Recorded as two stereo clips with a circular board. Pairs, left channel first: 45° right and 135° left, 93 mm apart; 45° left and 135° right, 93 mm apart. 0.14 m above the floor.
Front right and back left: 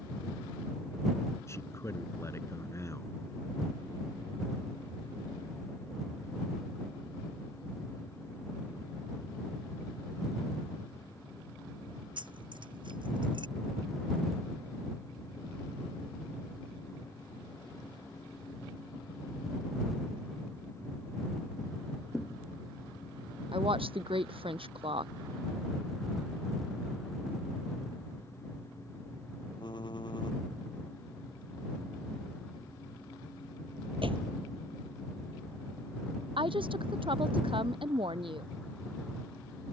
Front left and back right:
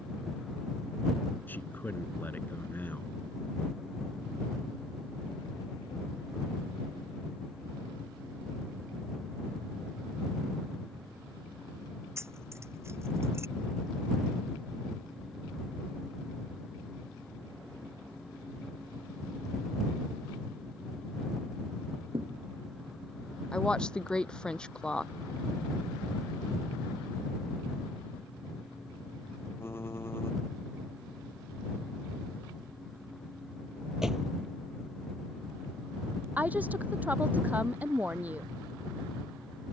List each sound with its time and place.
1.5 s a man speaking: 10° right
12.2 s keys jangling: 165° left
22.1 s a thud: 135° right
23.5 s a woman speaking: 125° left
29.6 s typing on a keyboard: 15° right
34.0 s a door slam: 140° left
36.4 s a woman speaking: 155° left